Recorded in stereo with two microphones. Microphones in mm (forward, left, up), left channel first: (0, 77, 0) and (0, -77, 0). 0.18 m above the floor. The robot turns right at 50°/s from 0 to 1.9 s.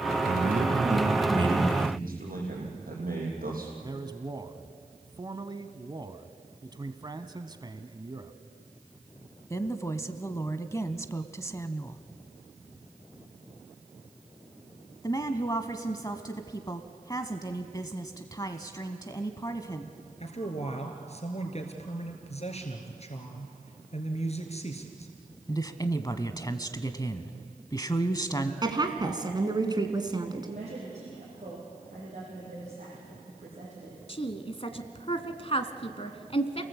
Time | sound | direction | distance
0.3 | a man speaking | 95° right | 4 m
2.0 | a man speaking | 70° right (ahead or behind) | 6.5 m
3.8 | a man speaking | 30° right (ahead or behind) | 1.2 m
9.5 | a woman speaking | 20° left (ahead or behind) | 1.0 m
15.0 | a woman speaking | 25° left (ahead or behind) | 1.0 m
20.2 | a man speaking | 45° left (ahead or behind) | 2.5 m
25.5 | a woman speaking | 25° left (ahead or behind) | 1.2 m
28.6 | a woman speaking | 30° right (ahead or behind) | 2 m
30.4 | a woman speaking | 50° right (ahead or behind) | 7.5 m
34.1 | a woman speaking | 40° left (ahead or behind) | 1.5 m